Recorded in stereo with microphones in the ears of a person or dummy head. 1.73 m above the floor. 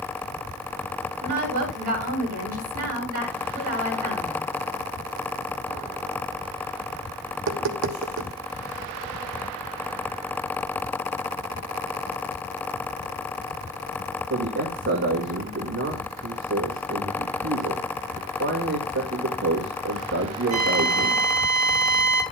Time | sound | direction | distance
1.2 | a woman speaking | 50° right (ahead or behind) | 9 m
7.3 | tapping | 65° right (ahead or behind) | 1.2 m
14.3 | a man speaking | 65° right (ahead or behind) | 2.5 m
20.5 | a violin | 45° right (ahead or behind) | 7.5 m